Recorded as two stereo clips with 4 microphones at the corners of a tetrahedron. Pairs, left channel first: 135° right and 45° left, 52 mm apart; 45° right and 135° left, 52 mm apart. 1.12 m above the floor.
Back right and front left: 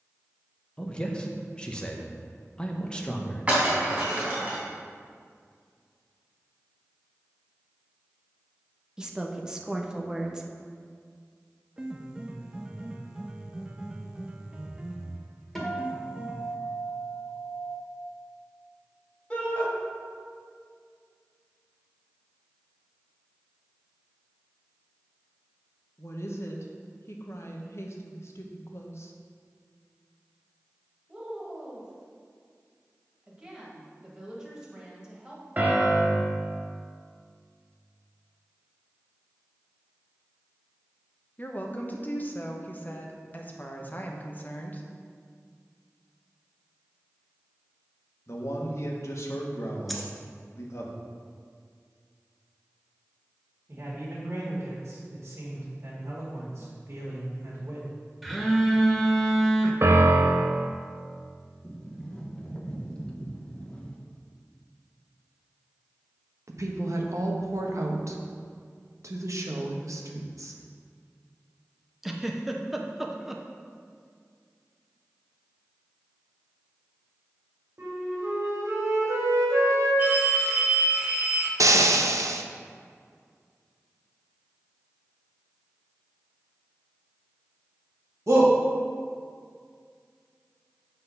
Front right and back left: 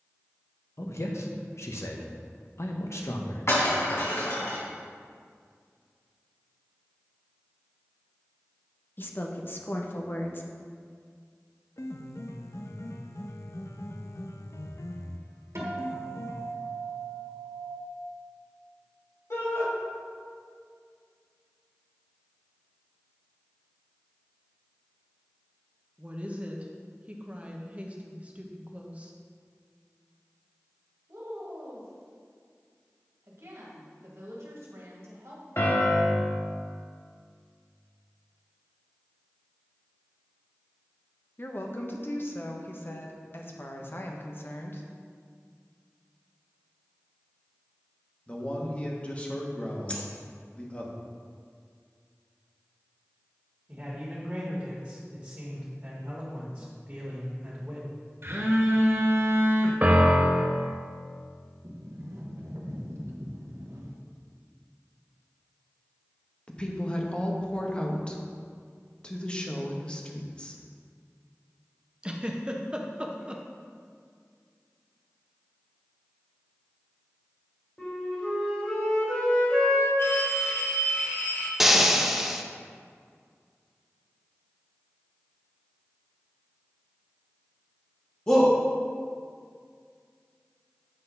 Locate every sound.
0.8 s a man speaking: 65° right, 1.0 m
3.5 s breaking glass: 20° right, 3 m
9.0 s a woman speaking: 30° right, 0.8 m
11.8 s a piano: 30° right, 0.5 m
15.6 s a guitar: 140° left, 1.6 m
19.3 s a shout: 70° right, 2.5 m
26.0 s a woman speaking: 160° right, 1.0 m
31.1 s a woman speaking: 120° left, 1.8 m
35.6 s a piano: 10° right, 1.2 m
41.4 s a woman speaking: 80° right, 1.0 m
48.3 s a man speaking: 110° right, 1.2 m
49.9 s a dropped coin: 45° right, 1.1 m
53.7 s a man speaking: 75° left, 1.9 m
58.2 s a phone buzzing: 135° left, 1.1 m
59.8 s a piano: 80° left, 0.6 m
61.6 s a sliding door: 150° left, 1.0 m
66.5 s a woman speaking: 25° left, 1.0 m
72.0 s a giggle: 120° left, 0.6 m
77.8 s a flute: 20° left, 2 m
80.0 s a phone ringing: 5° right, 1.0 m
81.6 s frying: 50° left, 0.5 m
88.3 s a shout: 20° left, 1.4 m